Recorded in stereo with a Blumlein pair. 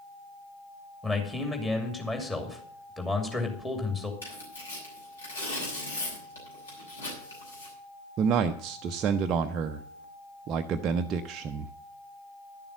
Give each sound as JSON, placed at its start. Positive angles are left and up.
{"t": 1.0, "sound": "a man speaking", "azimuth_deg": 10, "distance_m": 3.0}
{"t": 4.2, "sound": "tearing paper", "azimuth_deg": 70, "distance_m": 5.5}
{"t": 8.2, "sound": "a man speaking", "azimuth_deg": -30, "distance_m": 0.6}